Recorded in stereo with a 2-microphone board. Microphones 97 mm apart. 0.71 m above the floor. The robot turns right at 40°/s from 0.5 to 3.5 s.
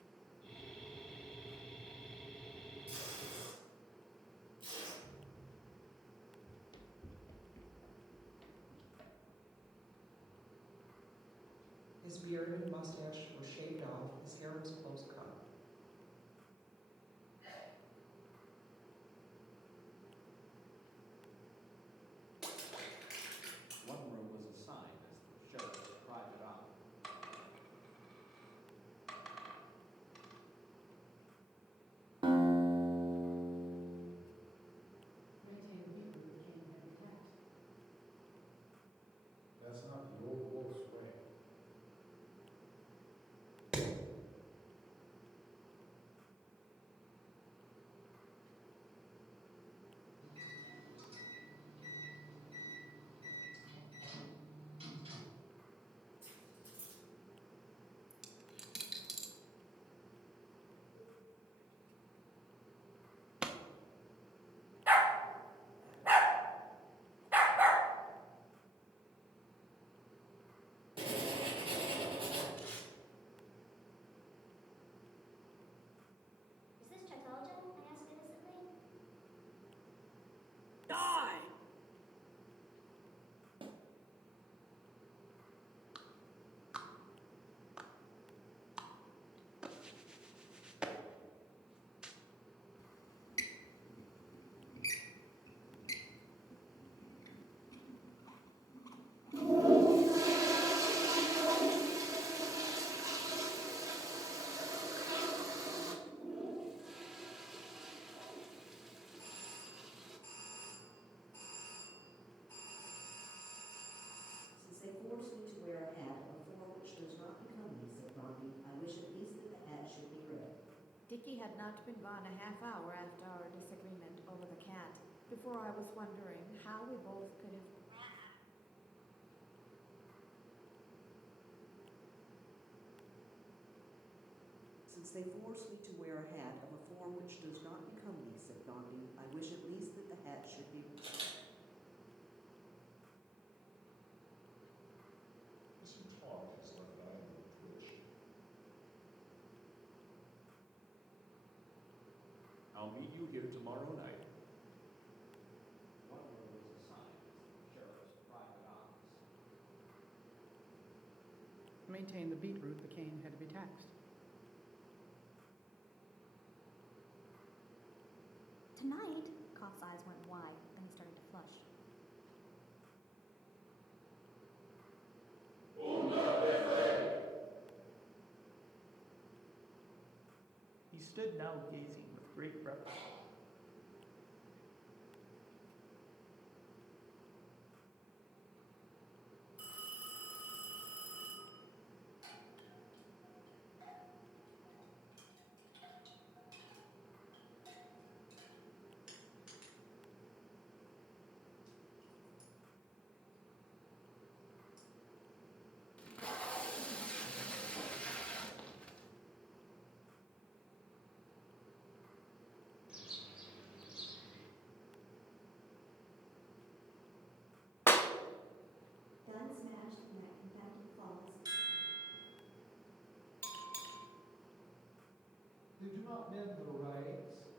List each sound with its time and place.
2.9 s tape being pulled: 80° right, 4 m; by 4.9 s 55° right (ahead or behind), 4 m
5.0 s an explosion: 10° right (ahead or behind), 0.7 m
6.5 s running footsteps: 55° left (ahead or behind), 1.1 m; by 13.0 s 25° right (ahead or behind), 4 m
12.0 s a woman speaking: 45° right (ahead or behind), 2.5 m
17.4 s a sneeze: 20° right (ahead or behind), 1.7 m
22.4 s crushing: 5° right (ahead or behind), 4 m
23.8 s a man speaking: 30° right (ahead or behind), 1.7 m
25.6 s a dropped coin: 5° left (ahead or behind), 2.0 m
32.2 s a guitar: 55° right (ahead or behind), 1.2 m
35.4 s a man speaking: 50° right (ahead or behind), 3.5 m
39.6 s a man speaking: 65° right (ahead or behind), 3 m
43.7 s hammering: 10° right (ahead or behind), 1.8 m
50.2 s a microwave: 80° right, 3 m
56.2 s keys jangling: 25° right (ahead or behind), 4 m
58.1 s a dropped coin: 5° right (ahead or behind), 1.2 m
61.0 s a cowbell: 30° left (ahead or behind), 1.1 m
63.4 s a pop: 10° right (ahead or behind), 0.7 m
64.9 s a dog barking: 20° right (ahead or behind), 1.4 m
71.0 s writing: 65° right (ahead or behind), 2.5 m
72.6 s tape being pulled: 25° left (ahead or behind), 1.8 m
76.8 s a woman speaking: 10° right (ahead or behind), 2.5 m
80.9 s a shout: 20° right (ahead or behind), 0.6 m
83.6 s a snare drum: 60° right (ahead or behind), 0.9 m
86.0 s a clap: 10° right (ahead or behind), 0.8 m
92.8 s a squeak: 35° left (ahead or behind), 0.9 m
99.3 s a toilet flushing: 35° right (ahead or behind), 1.1 m
106.0 s a toilet flushing: 5° right (ahead or behind), 0.8 m
109.2 s a doorbell: 25° left (ahead or behind), 2.5 m
114.5 s a woman speaking: 20° left (ahead or behind), 3.5 m
121.1 s a woman speaking: 20° left (ahead or behind), 0.9 m
127.9 s a cat meowing: 60° right (ahead or behind), 0.7 m
134.9 s a woman speaking: 25° right (ahead or behind), 0.9 m
141.0 s a camera shutter: 70° right (ahead or behind), 2.5 m
145.8 s a man speaking: 40° right (ahead or behind), 3 m
152.7 s a man speaking: 35° right (ahead or behind), 1.0 m
156.0 s a man speaking: centre (ahead or behind), 1.7 m
161.9 s a man speaking: 15° right (ahead or behind), 0.6 m
168.8 s a woman speaking: 40° left (ahead or behind), 0.6 m
175.8 s a shout: 65° right (ahead or behind), 2.5 m
180.9 s a man speaking: 30° right (ahead or behind), 0.9 m
182.8 s breathing: 75° right (ahead or behind), 1.8 m
189.6 s a phone ringing: 15° right (ahead or behind), 2 m
192.2 s a chime: 40° right (ahead or behind), 3.5 m
199.1 s crushing: 10° right (ahead or behind), 3.5 m
206.0 s tape being pulled: 15° left (ahead or behind), 0.8 m
212.9 s a bird: 10° right (ahead or behind), 1.3 m
217.9 s a clap: 25° left (ahead or behind), 0.6 m
219.2 s a woman speaking: 80° right, 2.5 m
221.4 s a chime: 40° right (ahead or behind), 1.7 m
223.4 s a bell: 25° left (ahead or behind), 1.3 m
225.8 s a man speaking: 5° right (ahead or behind), 4 m